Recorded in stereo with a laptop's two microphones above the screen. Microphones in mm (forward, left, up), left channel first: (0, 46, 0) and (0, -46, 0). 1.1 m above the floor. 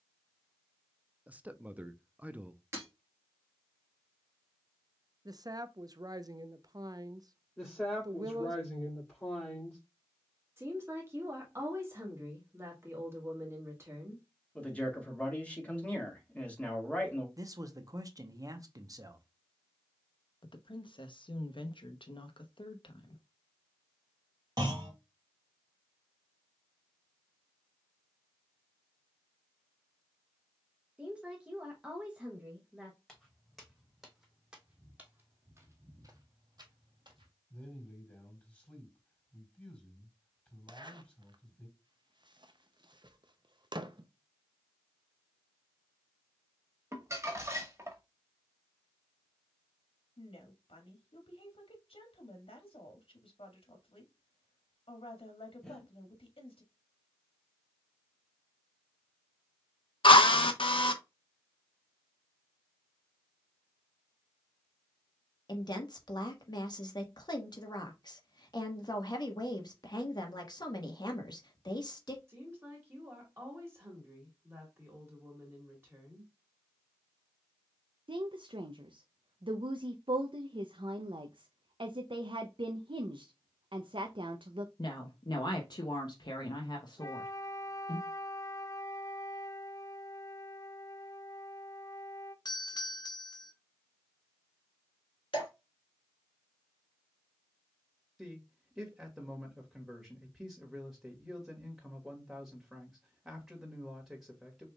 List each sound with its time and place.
1.3 s a man speaking: 15° right (ahead or behind), 0.5 m
2.7 s breaking glass: 30° right (ahead or behind), 2 m
5.2 s a woman speaking: 40° right (ahead or behind), 0.6 m
7.6 s a woman speaking: 15° left (ahead or behind), 3 m
10.6 s a woman speaking: 30° right (ahead or behind), 1.7 m
14.6 s a man speaking: 15° left (ahead or behind), 1.9 m
17.4 s a man speaking: 40° right (ahead or behind), 0.8 m
20.4 s a woman speaking: 60° left (ahead or behind), 1.0 m
24.6 s a clunk: 50° right (ahead or behind), 2 m
31.0 s a woman speaking: 15° right (ahead or behind), 0.9 m
33.1 s footsteps: 5° left (ahead or behind), 3 m; by 37.3 s 55° right (ahead or behind), 1.9 m
37.5 s a man speaking: 15° left (ahead or behind), 3.5 m
40.7 s a zipper: 55° right (ahead or behind), 0.6 m
46.9 s crumpling: 30° right (ahead or behind), 1.8 m
50.2 s a woman speaking: 75° left (ahead or behind), 1.9 m
55.6 s breathing: 10° left (ahead or behind), 3 m
60.0 s a drill: 65° left (ahead or behind), 0.9 m
65.5 s a woman speaking: 50° left (ahead or behind), 1.4 m
72.3 s a woman speaking: 25° right (ahead or behind), 2.5 m
78.1 s a woman speaking: 65° right (ahead or behind), 0.6 m
84.8 s a woman speaking: 50° left (ahead or behind), 0.9 m
87.0 s a flute: 35° left (ahead or behind), 0.5 m
92.5 s a doorbell: 45° left (ahead or behind), 0.8 m
95.3 s dripping: 65° left (ahead or behind), 3 m
98.2 s a man speaking: 5° right (ahead or behind), 1.7 m